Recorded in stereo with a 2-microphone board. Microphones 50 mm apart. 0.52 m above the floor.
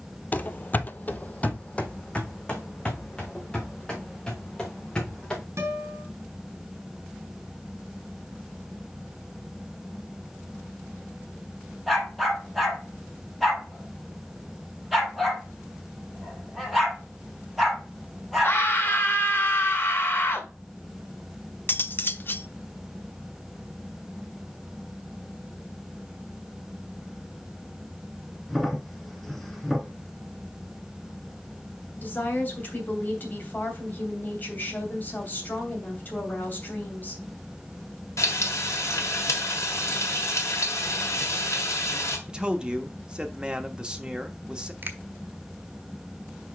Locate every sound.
0.3 s running footsteps: 35° left (ahead or behind), 0.6 m; by 5.4 s 15° left (ahead or behind), 3.5 m
5.6 s a guitar: 70° right (ahead or behind), 2.5 m
11.9 s a dog barking: centre (ahead or behind), 4 m
18.4 s a scream: 50° left (ahead or behind), 2 m
21.7 s cutlery clinking: 45° left (ahead or behind), 0.5 m
28.5 s a crack: 5° left (ahead or behind), 1.8 m
32.0 s a woman speaking: 40° left (ahead or behind), 2.5 m
38.2 s frying: 75° left (ahead or behind), 2 m
42.3 s a man speaking: 20° right (ahead or behind), 0.9 m
44.8 s a finger snap: 45° right (ahead or behind), 1.3 m